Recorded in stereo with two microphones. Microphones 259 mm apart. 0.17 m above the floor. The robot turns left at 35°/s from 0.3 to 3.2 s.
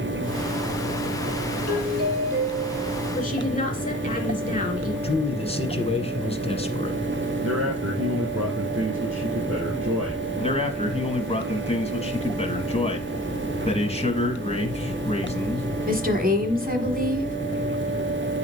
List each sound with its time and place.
1.7 s a doorbell: 95° right, 7 m; by 3.0 s 140° right, 7 m
3.1 s a woman speaking: 30° left (ahead or behind), 3 m
5.0 s a man speaking: 25° left (ahead or behind), 1.5 m
7.4 s a man speaking: 55° right (ahead or behind), 5.5 m
10.4 s a man speaking: 25° left (ahead or behind), 1.4 m
15.9 s a woman speaking: 35° right (ahead or behind), 1.5 m